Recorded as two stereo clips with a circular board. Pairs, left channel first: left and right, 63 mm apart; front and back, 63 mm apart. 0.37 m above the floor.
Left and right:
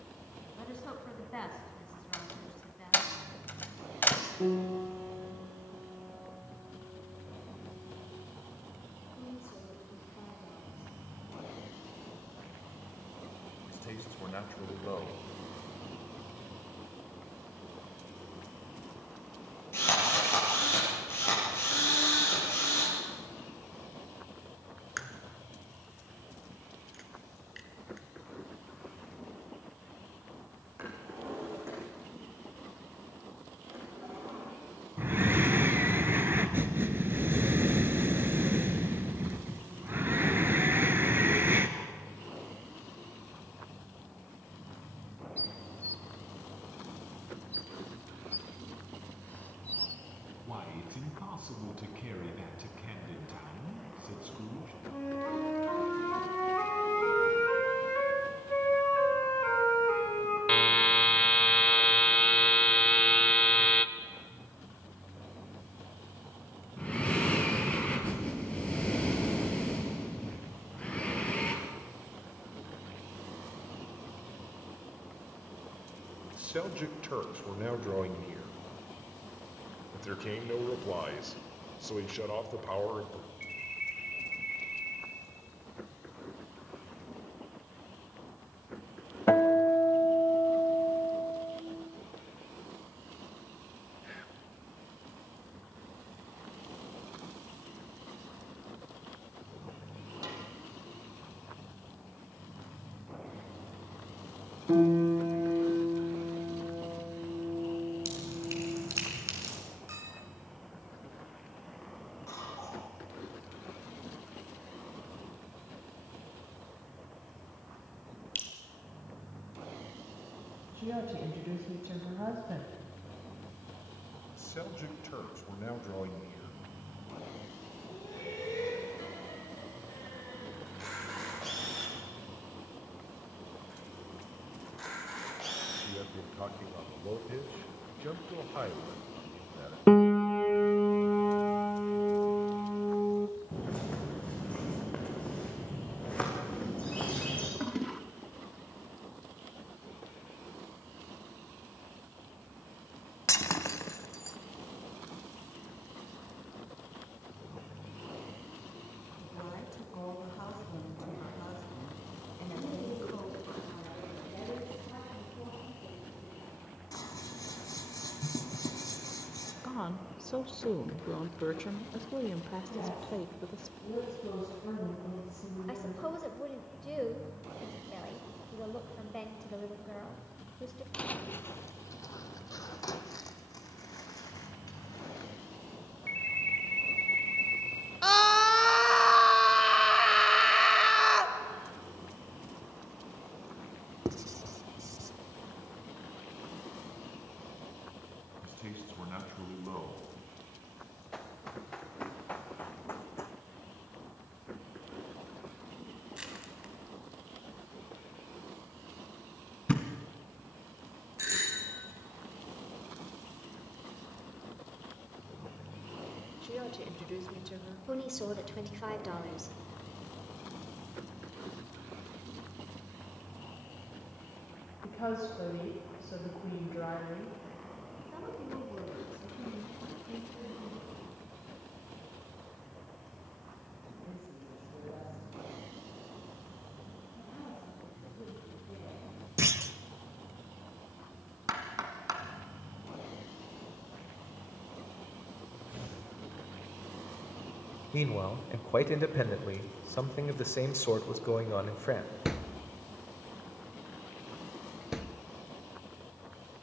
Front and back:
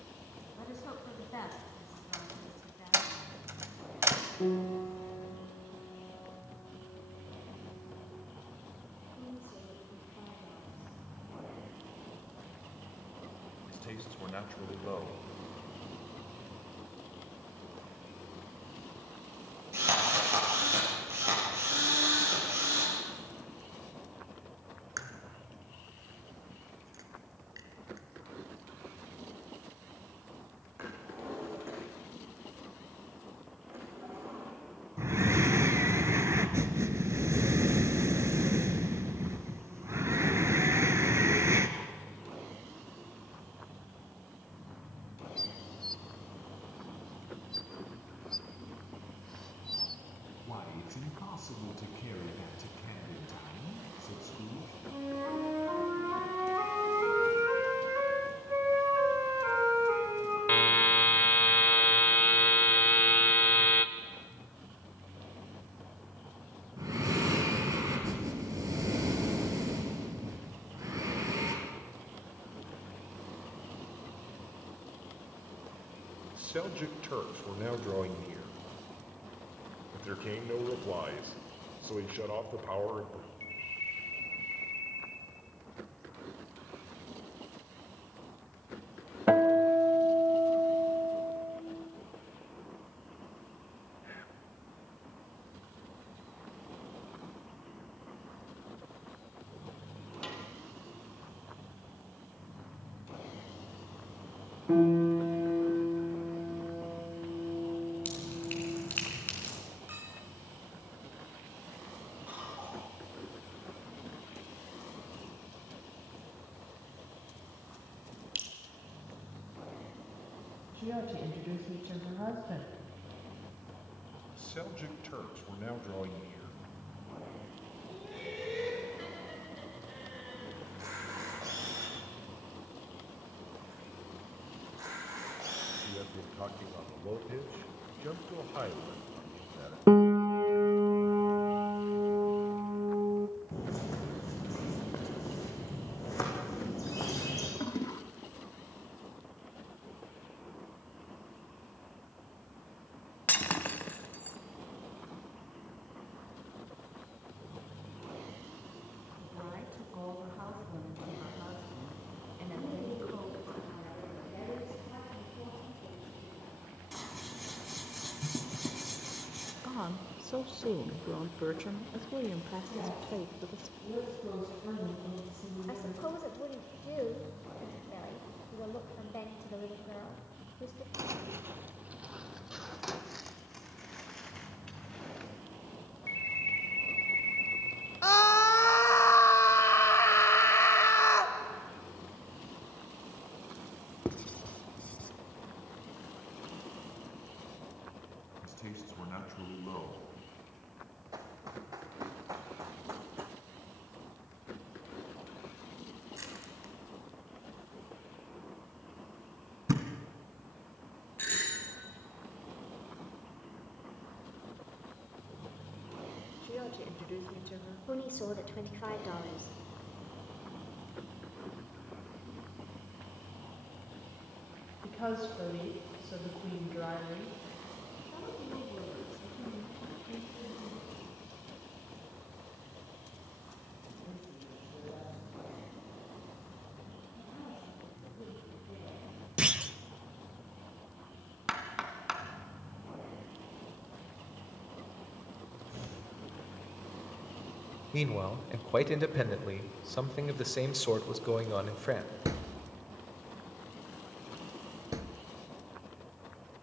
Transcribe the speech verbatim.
Let us hope for the best, Missus Rogers. His tastes were naturally low. It's impossible to carry that to Camden Town, said Scrooge. The Seljuk Turks were now drawing near. But there came no replies, so he shut off the power and... She ought to introduce me to her husband. The Seljuk Turks were now drawing near. Who had been talking on a low pitch, jumped to a high one on the emphatic. The bride took all the house linen to her husband, and as many clothes for hire. There is quite important things to be done. Gone so soon, groaned Bertram, as William passed his plate with a spoon. I suppose it wouldn't do, teased Billy, with a look from Ben to the little girl, who stood... His tastes were naturally low. She ought to introduce me to her. Only sold at twenty-five dollars. Because, Philippe, said the Queen dryly, some of your words seem to me quite empty indeed. Fancy was your lessons. But how something so good to be fair? Meanwhile, and quite independently, something of the same sort was going on in France.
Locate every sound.
0.5 s a woman speaking: 20° left, 3.5 m
2.1 s a door slam: 145° left, 1.4 m
4.4 s a piano: 20° right, 5 m
9.2 s a woman speaking: 50° left, 9.5 m
13.7 s a man speaking: 60° left, 1.8 m
19.7 s a drill: 140° left, 8.5 m
25.0 s a crack: 175° right, 1.6 m
30.8 s a drawer: 135° right, 8 m
35.0 s breathing: 140° right, 1.0 m
45.4 s dishes clattering: 75° left, 0.6 m
50.5 s a man speaking: 25° right, 3 m
54.9 s a flute: 145° left, 4 m
60.5 s a buzzer: 30° left, 0.7 m
66.8 s breathing: 160° left, 3 m
76.3 s a man speaking: 140° right, 1.5 m
79.9 s a man speaking: straight behind, 1.5 m
83.4 s an alarm: 10° right, 4.5 m
89.3 s a guitar: 130° left, 1.2 m
94.0 s whispering: 10° left, 1.2 m
100.2 s a snare drum: 80° right, 2.5 m
104.7 s a piano: 125° right, 7.5 m
108.0 s dripping: 55° right, 4 m
109.9 s a clink: 130° right, 2 m
112.3 s a cough: 120° left, 10 m
118.3 s dripping: 135° left, 1.8 m
120.7 s a woman speaking: 130° right, 2 m
124.3 s a man speaking: 65° left, 1.9 m
127.8 s laughter: 90° left, 6.5 m
130.7 s a camera shutter: 175° left, 7 m
135.8 s a man speaking: 140° right, 1.3 m
139.9 s a piano: 165° left, 0.6 m
143.5 s a bird: 20° left, 4.5 m
147.6 s a toilet flushing: 5° left, 0.7 m
153.3 s breaking glass: 60° left, 0.9 m
159.2 s a woman speaking: 120° left, 3 m
162.5 s a woman speaking: 45° left, 6 m
166.9 s scissors: 90° left, 1.7 m
169.6 s a woman speaking: 140° left, 0.8 m
172.7 s a woman speaking: 70° left, 8 m
175.7 s a woman speaking: 10° left, 1.2 m
180.9 s footsteps: 160° left, 0.6 m; by 185.3 s 75° left, 2 m
186.1 s an alarm: 35° left, 4 m
188.0 s a scream: 10° left, 1.2 m
194.1 s writing: 65° right, 0.5 m
198.4 s a man speaking: 35° right, 3 m
201.1 s running footsteps: 175° left, 3 m; by 203.4 s 120° left, 1.3 m
206.1 s crushing: 165° right, 2.5 m
209.7 s a thud: 160° left, 1.9 m
211.2 s a bicycle bell: 55° right, 7 m
216.4 s a woman speaking: 15° right, 1.6 m
217.9 s a woman speaking: 10° right, 1.5 m
224.8 s a woman speaking: 80° left, 2.5 m
228.1 s a woman speaking: 20° right, 3.5 m
234.0 s a woman speaking: 50° right, 9 m
237.2 s a woman speaking: 25° left, 5 m
239.4 s a clunk: 115° right, 0.6 m
241.5 s knocking: 100° right, 2.5 m
245.7 s tearing paper: 150° right, 6.5 m
247.9 s a man speaking: 90° left, 1.2 m
252.2 s a thud: 170° right, 1.0 m